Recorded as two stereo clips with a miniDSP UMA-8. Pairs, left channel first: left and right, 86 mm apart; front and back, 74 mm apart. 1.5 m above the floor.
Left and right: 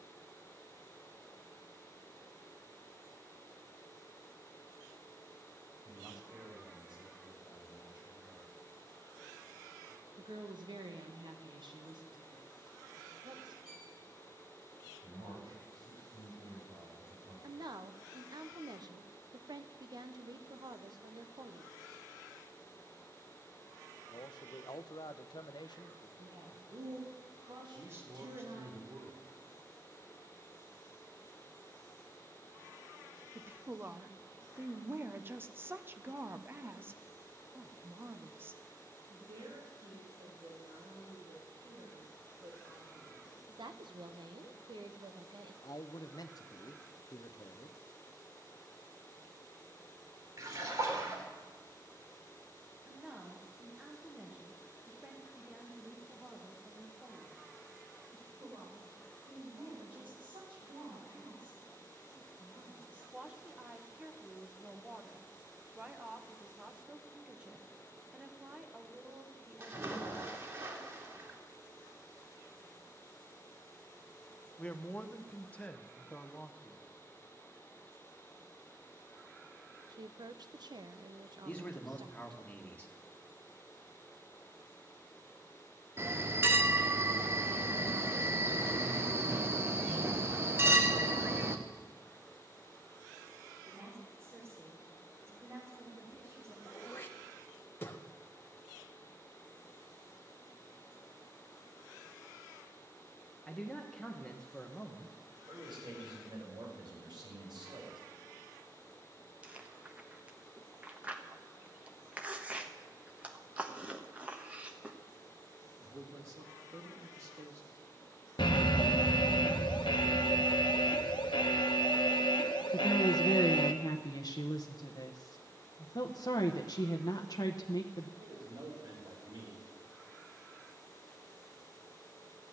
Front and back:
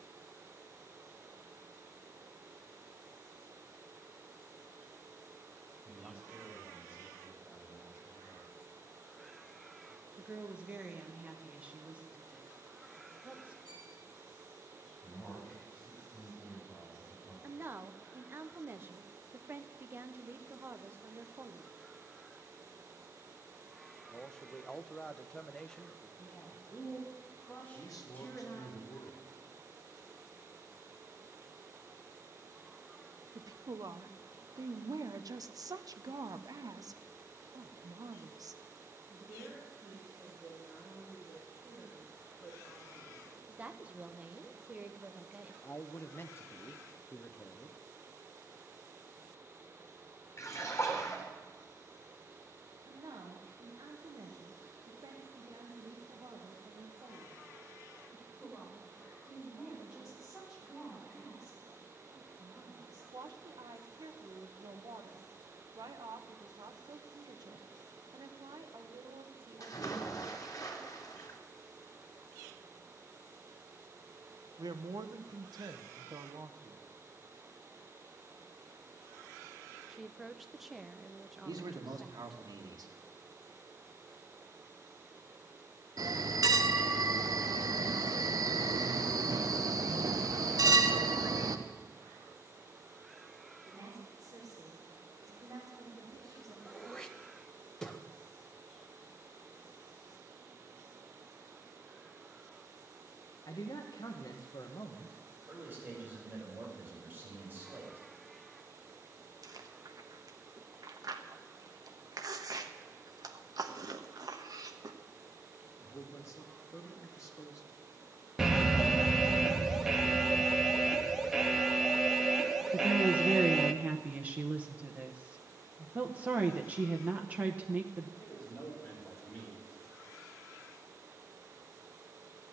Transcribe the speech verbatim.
The girl was very unhappy as she listened to this. What? And now, in ample measure, the French began to reap the harvest on their colonies. Nor should we alter our determination. These storms through the world. The people are, they wear just such garb as, oh, marvelous. That his real name? queried Rebecca. I would have meant to be, he replied. Now, in ample measure, the French began to reap the harvest of their colonies. They wear just such garb as, wash the eyes carefully with no water, dry off with a soft silk handkerchief, and apply a little to the oil. We are more than content with our lot here. She approached the chair in which These were the most powerful navies. I do not countenance for a moment. Early stages of metamorphism are seen in slate. Hold myself ready at disposal. The girl was very unhappy as she listened to this. I felt sorry that she had not tried to make the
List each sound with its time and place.
5.8 s a man speaking: 110° right, 7 m
10.2 s a woman speaking: 110° right, 2.0 m
13.7 s a violin: straight behind, 5 m
15.0 s a man speaking: 75° right, 9 m
17.4 s a woman speaking: 125° right, 1.0 m
24.1 s a man speaking: 80° left, 0.9 m
26.2 s a man speaking: 65° right, 2.5 m
27.8 s a man speaking: 35° right, 2.5 m
33.4 s a woman speaking: 155° right, 0.9 m
39.1 s a woman speaking: 95° right, 3 m
43.5 s a woman speaking: 110° right, 1.4 m
45.6 s a man speaking: 55° left, 0.7 m
50.4 s a splash: 50° right, 4 m
52.9 s a woman speaking: 165° right, 1.8 m
58.1 s a woman speaking: 95° right, 7 m
63.1 s a woman speaking: 170° right, 1.5 m
69.6 s a splash: 35° right, 2.5 m
74.6 s a man speaking: 160° left, 1.1 m
79.9 s a woman speaking: 90° right, 0.7 m
81.5 s a man speaking: 165° left, 2.0 m
86.0 s a bell: 150° right, 1.1 m
93.7 s a woman speaking: 150° right, 3.5 m
96.7 s throat clearing: 70° left, 1.4 m
103.5 s a man speaking: 5° left, 1.4 m
105.5 s a man speaking: 120° right, 5.5 m
109.4 s chewing: 160° right, 1.2 m
115.8 s a man speaking: 50° right, 2.5 m
118.4 s an alarm: 95° left, 1.1 m
122.7 s a woman speaking: 120° left, 0.8 m
128.2 s a man speaking: 70° right, 5 m